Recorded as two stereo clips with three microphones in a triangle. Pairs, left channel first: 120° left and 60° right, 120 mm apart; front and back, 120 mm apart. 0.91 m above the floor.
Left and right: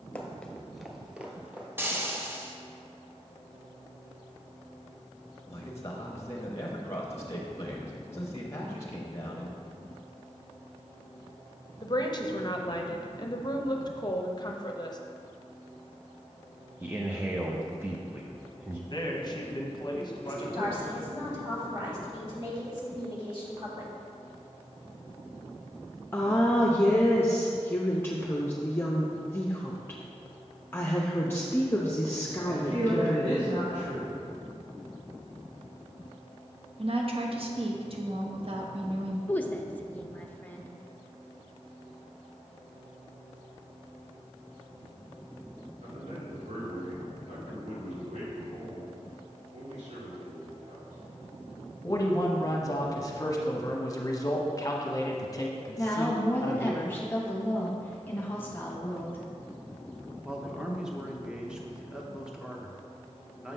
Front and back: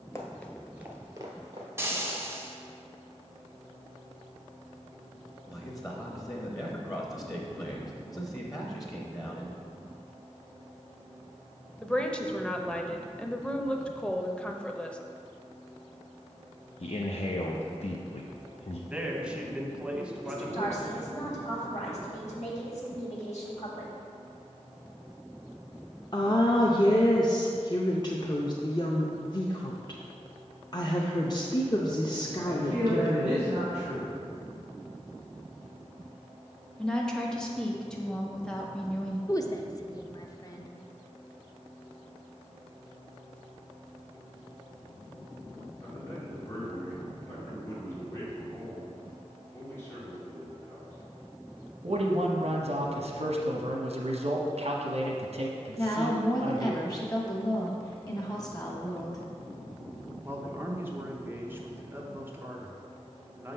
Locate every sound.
0.1 s running footsteps: 50° left, 1.1 m; by 1.7 s 135° right, 1.6 m
1.8 s frying: 125° right, 0.7 m
5.5 s a man speaking: 60° left, 0.9 m
11.8 s a woman speaking: 80° left, 0.6 m
16.8 s a man speaking: 10° left, 0.6 m
18.9 s a man speaking: 105° left, 0.8 m
20.2 s a woman speaking: 10° right, 2 m
26.1 s a woman speaking: 50° left, 0.6 m
32.5 s a man speaking: 95° right, 2 m
36.8 s a woman speaking: 85° right, 1.0 m
39.3 s a woman speaking: 50° left, 0.6 m
45.8 s a man speaking: 65° right, 2.5 m
51.8 s a man speaking: 175° left, 1.0 m
55.8 s a woman speaking: 50° left, 1.3 m
60.2 s a man speaking: 135° right, 0.8 m